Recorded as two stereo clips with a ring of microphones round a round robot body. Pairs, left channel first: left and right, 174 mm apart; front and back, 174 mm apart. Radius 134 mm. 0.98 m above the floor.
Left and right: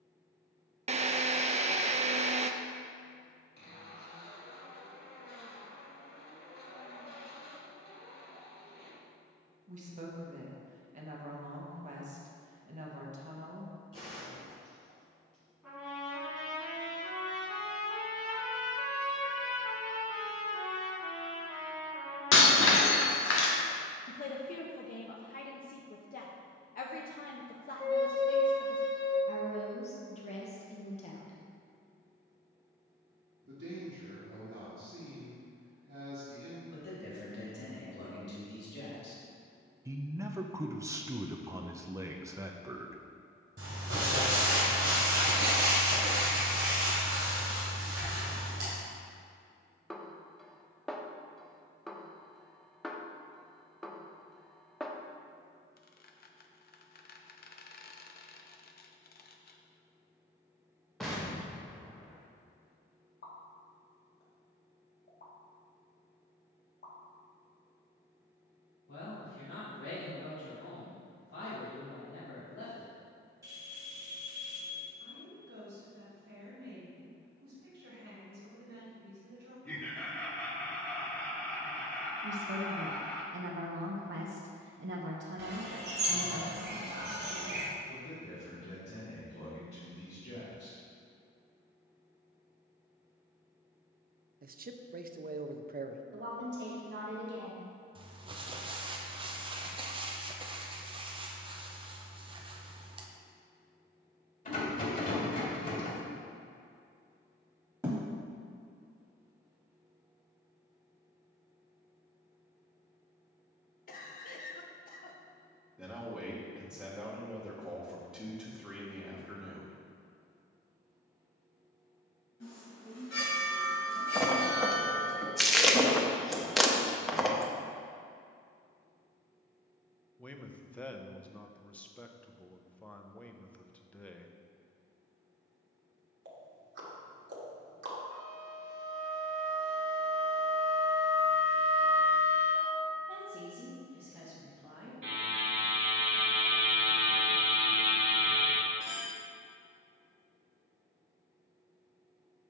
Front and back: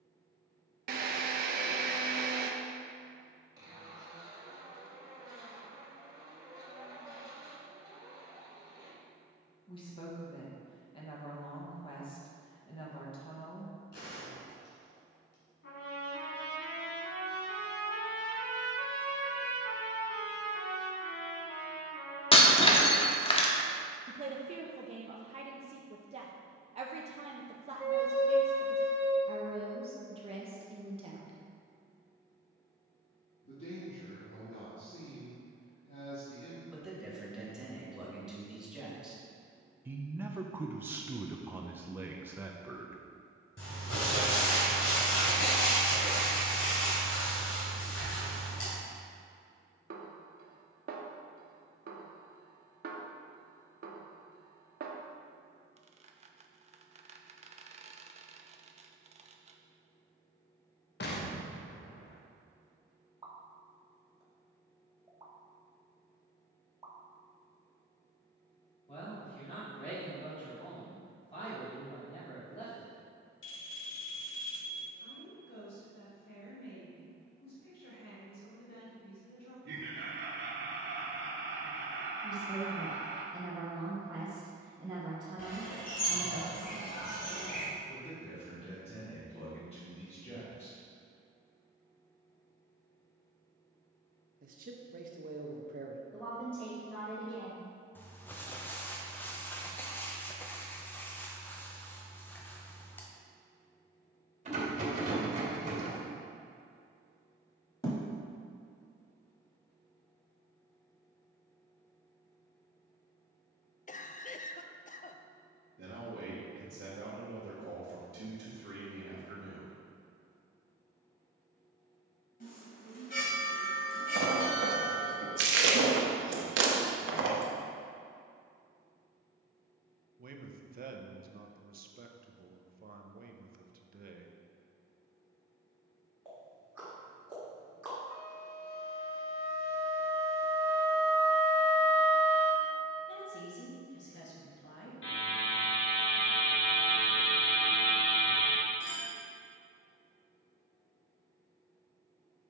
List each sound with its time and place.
0.9 s a drill: 145° right, 0.5 m
3.6 s a zipper: 110° left, 2.5 m
9.7 s a woman speaking: 55° right, 1.1 m
13.9 s a gunshot: 20° left, 2 m
15.6 s a trumpet: straight ahead, 1.5 m
22.3 s breaking glass: 60° left, 0.9 m
24.1 s a woman speaking: 125° left, 0.8 m
27.8 s a flute: 125° left, 0.5 m
29.3 s a woman speaking: 130° left, 1.1 m
33.4 s a man speaking: 45° right, 1.6 m
36.7 s a man speaking: 95° left, 2.5 m
39.9 s a man speaking: 125° right, 0.6 m
43.6 s crumpling: 40° right, 2.0 m
49.9 s a snare drum: straight behind, 0.6 m
55.8 s a squeak: 125° left, 0.7 m
61.0 s an explosion: straight ahead, 0.9 m
63.2 s a pop: 115° left, 1.5 m
68.9 s a man speaking: 55° left, 2 m
73.4 s a bell: 10° right, 0.6 m
75.0 s a woman speaking: 45° right, 1.8 m
79.7 s laughter: 170° left, 1.3 m
82.2 s a woman speaking: 105° right, 0.8 m
85.4 s a bird: 50° right, 0.8 m
87.9 s a man speaking: 55° left, 2.5 m
94.4 s a man speaking: 130° right, 0.6 m
96.1 s a woman speaking: 80° right, 1.6 m
98.0 s crumpling: 70° right, 0.6 m
104.5 s a rattle: 130° left, 2 m
107.8 s a thud: 30° right, 0.8 m
113.9 s a cough: 45° left, 0.6 m
115.8 s a man speaking: 175° right, 1.2 m
122.4 s a chime: 40° left, 2.0 m
124.2 s a splash: straight behind, 0.9 m
130.2 s a man speaking: 170° left, 0.8 m
136.2 s ticking: 95° right, 1.3 m
138.1 s a flute: 30° left, 1.8 m
143.1 s a woman speaking: 10° right, 1.7 m
145.0 s a buzzer: 25° right, 2.5 m
148.8 s a clink: 10° left, 1.9 m